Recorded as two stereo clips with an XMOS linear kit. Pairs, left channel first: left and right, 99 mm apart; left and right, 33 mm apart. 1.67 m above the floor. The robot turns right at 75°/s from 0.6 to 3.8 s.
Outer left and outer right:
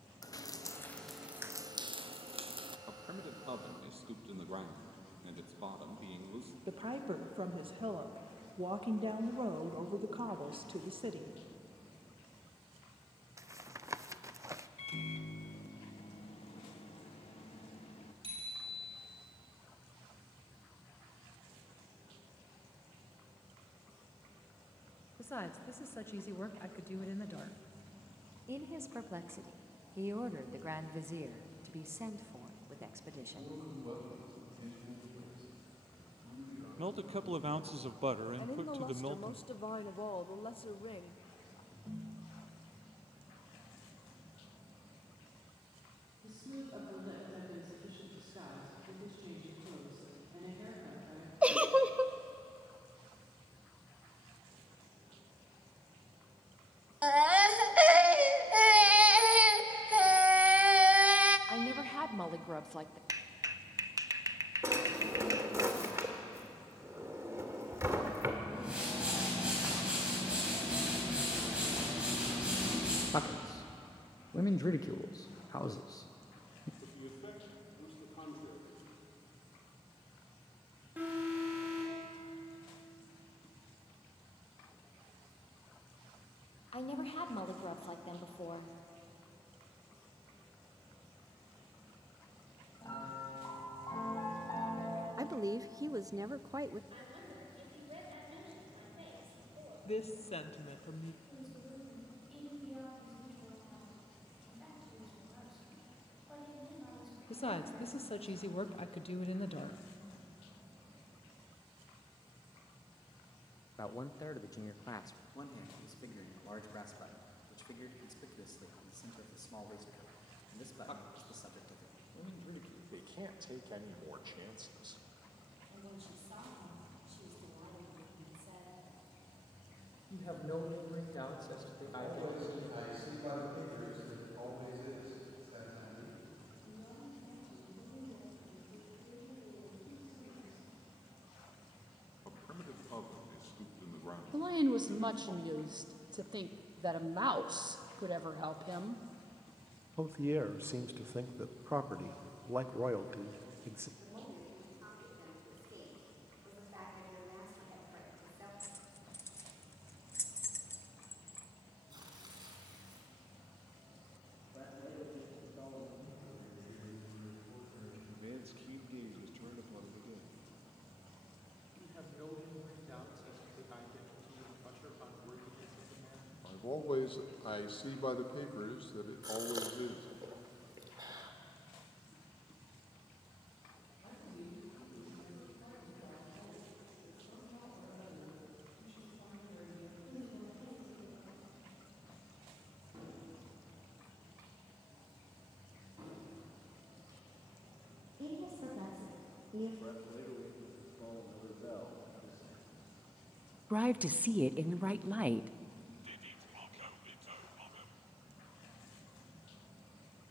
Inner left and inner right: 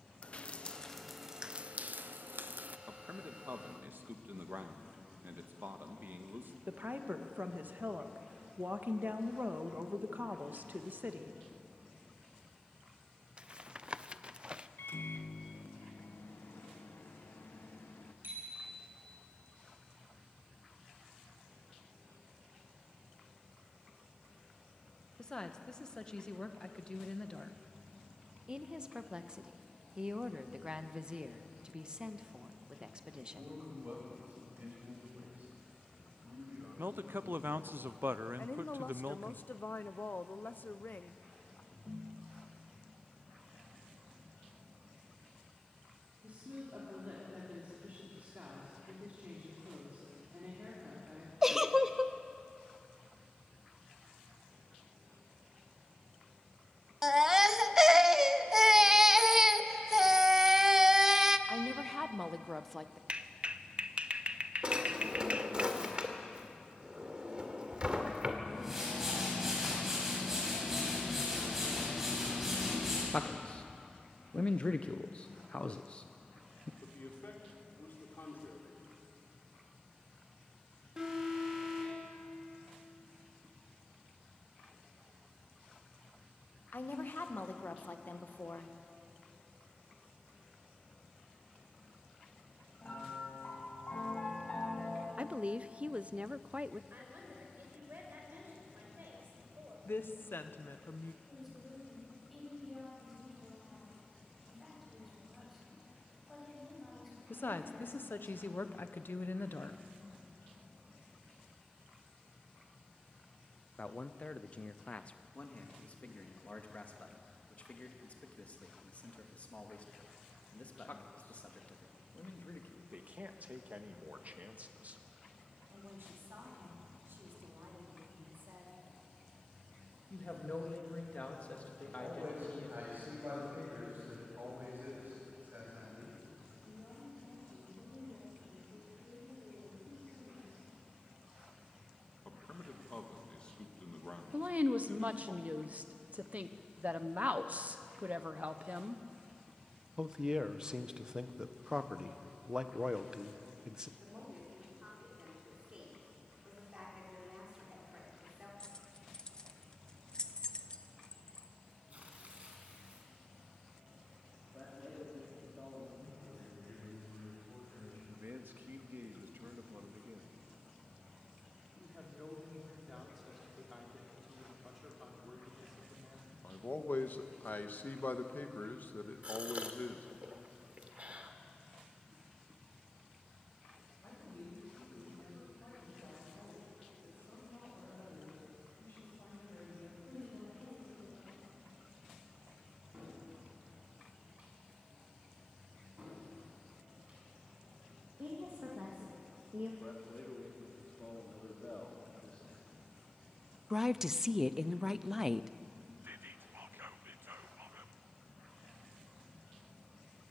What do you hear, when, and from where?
0.2 s dripping: 35° left (ahead or behind), 0.6 m; by 2.8 s 50° right (ahead or behind), 0.6 m
2.9 s a man speaking: 140° right, 1.7 m; by 6.6 s 70° right, 1.7 m
6.7 s a woman speaking: 60° right (ahead or behind), 1.5 m
13.4 s tapping: 30° right (ahead or behind), 0.6 m
14.8 s a microwave: 75° left (ahead or behind), 1.2 m
18.2 s a bicycle bell: 65° right (ahead or behind), 5 m
25.2 s a woman speaking: 25° left (ahead or behind), 1.3 m
28.5 s a woman speaking: 25° right (ahead or behind), 1.3 m
33.2 s a man speaking: 50° right (ahead or behind), 6.5 m
36.8 s a man speaking: 75° right (ahead or behind), 0.6 m
38.4 s a woman speaking: 60° left (ahead or behind), 0.6 m
41.7 s a ringtone: 20° right (ahead or behind), 1.4 m
46.2 s a woman speaking: 45° right (ahead or behind), 4 m
51.4 s a giggle: 10° right (ahead or behind), 0.7 m
57.0 s a baby crying: 15° right (ahead or behind), 0.6 m
61.5 s a woman speaking: 5° left (ahead or behind), 0.7 m
63.1 s a clap: 35° right (ahead or behind), 0.8 m
64.6 s a drawer: 30° right (ahead or behind), 2 m
68.5 s a whoosh: 10° right (ahead or behind), 9 m
73.1 s a man speaking: 35° left (ahead or behind), 0.7 m
76.8 s a man speaking: 65° left (ahead or behind), 4 m
81.0 s an alarm: 20° right (ahead or behind), 5 m
86.7 s a woman speaking: 65° left (ahead or behind), 1.7 m
92.8 s a piano: 35° left (ahead or behind), 6.5 m
95.2 s a woman speaking: 35° right (ahead or behind), 0.5 m
96.9 s a woman speaking: 65° right (ahead or behind), 5.5 m
99.8 s a woman speaking: 80° left, 1.1 m
101.2 s a woman speaking: centre (ahead or behind), 9.5 m
107.3 s a woman speaking: 70° left (ahead or behind), 1.2 m
113.8 s a man speaking: 35° left (ahead or behind), 0.6 m
115.3 s a man speaking: 40° left (ahead or behind), 2.5 m
120.9 s a man speaking: 65° left (ahead or behind), 2.5 m
122.9 s a man speaking: 45° right (ahead or behind), 1.5 m
125.7 s a woman speaking: 90° right, 4 m
130.1 s a woman speaking: 40° left (ahead or behind), 3 m
131.8 s a man speaking: 65° right (ahead or behind), 9.5 m
136.6 s a woman speaking: 55° left (ahead or behind), 5 m
142.2 s a man speaking: 30° left (ahead or behind), 1.9 m
144.3 s a woman speaking: 45° right (ahead or behind), 0.9 m
150.0 s a man speaking: 20° right (ahead or behind), 1.1 m
154.0 s a woman speaking: 30° right (ahead or behind), 5.5 m
158.6 s keys jangling: 25° left (ahead or behind), 1.1 m
161.9 s tearing paper: 40° right (ahead or behind), 4 m
164.5 s a man speaking: 25° left (ahead or behind), 4 m
166.0 s a man speaking: 85° left, 9 m
168.1 s a man speaking: 70° right (ahead or behind), 1.8 m
171.8 s a woman speaking: centre (ahead or behind), 4 m
176.4 s a man speaking: 55° left (ahead or behind), 1.5 m
179.2 s a gasp: 40° right (ahead or behind), 1.6 m
184.0 s a woman speaking: 85° left, 8 m
190.0 s a woman speaking: 35° left (ahead or behind), 8 m
192.9 s a cupboard door: 35° right (ahead or behind), 8.5 m
198.2 s a woman speaking: 60° right (ahead or behind), 3 m
199.8 s a man speaking: 30° left (ahead or behind), 4 m
203.7 s a woman speaking: 15° right (ahead or behind), 0.6 m
206.0 s whispering: 75° right (ahead or behind), 0.8 m